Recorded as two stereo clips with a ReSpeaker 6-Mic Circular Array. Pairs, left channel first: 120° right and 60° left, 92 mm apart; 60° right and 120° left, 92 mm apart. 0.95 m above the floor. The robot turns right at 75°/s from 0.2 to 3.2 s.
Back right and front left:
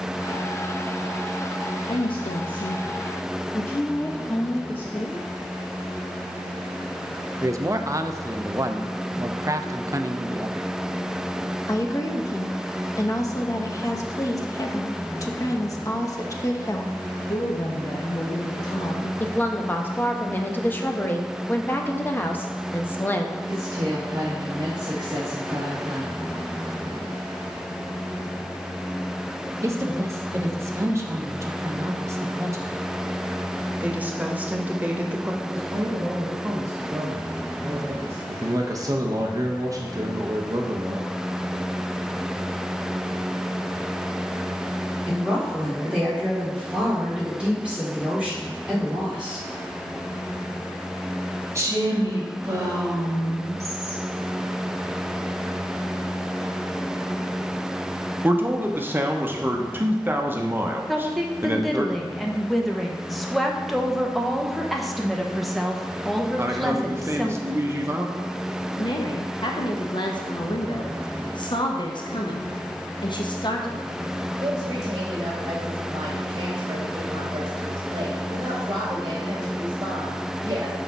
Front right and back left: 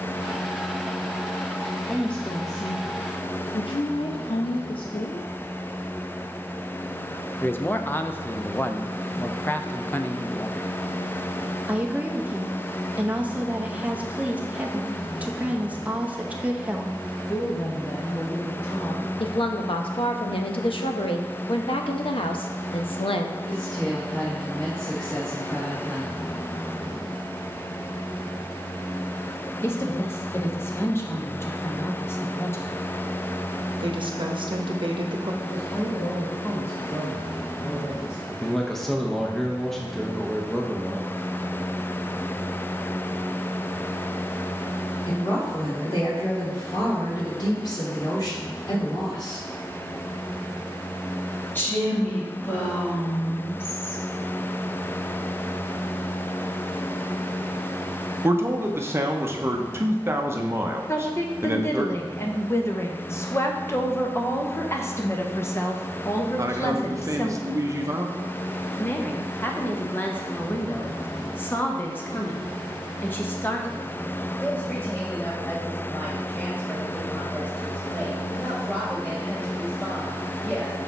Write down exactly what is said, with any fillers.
End station. Did you know Honey is gay? There is more honesty in the one, more craft and cunning in the other. I agree with you, and also that it has fleets of heaven to friends all such good help. Who would have known when we were Tom? He flung the box far from him into the shrubbery, went back into the house, and Slim. His tale had immense success in Carolina. Face-to-face, there was a Spanish army that took from Marcos and Porto. They discussed and debated the conflict all around the house. It's like a son-in-law here in Washington or a brother-in-law. In rough weather, they are driven far into the deeps of the ocean and lost. Jimmy Bones. We're told that the sound was heard two thousand miles. How fiddling and withering swept over all her estimate of herself, all her pleasant self. Mary, happening to glance from a window, saw Biggs coming, and she started. Biggs retained enough presence of mind to transfer the Marcos to his plate without dropping any extra response. Yes,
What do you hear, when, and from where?
1.9 s a woman speaking: 150° right, 0.5 m; by 5.3 s 55° right, 0.5 m
7.4 s a man speaking: 5° left, 0.5 m
11.7 s a woman speaking: 170° right, 0.8 m
17.3 s a woman speaking: 110° right, 1.0 m
19.2 s a woman speaking: 55° right, 0.8 m
23.4 s a woman speaking: 20° left, 1.4 m
29.6 s a woman speaking: 5° left, 1.0 m
33.8 s a woman speaking: 130° left, 1.0 m
35.4 s a man speaking: straight ahead, 1.2 m
38.3 s a man speaking: 25° left, 0.7 m
45.0 s a woman speaking: 20° right, 3 m
51.5 s a woman speaking: 5° left, 1.9 m
58.2 s a man speaking: 100° left, 0.8 m
60.9 s a woman speaking: 30° right, 0.9 m
66.4 s a man speaking: 100° left, 0.7 m
68.8 s a woman speaking: 120° right, 0.9 m
74.4 s a woman speaking: 15° left, 3.5 m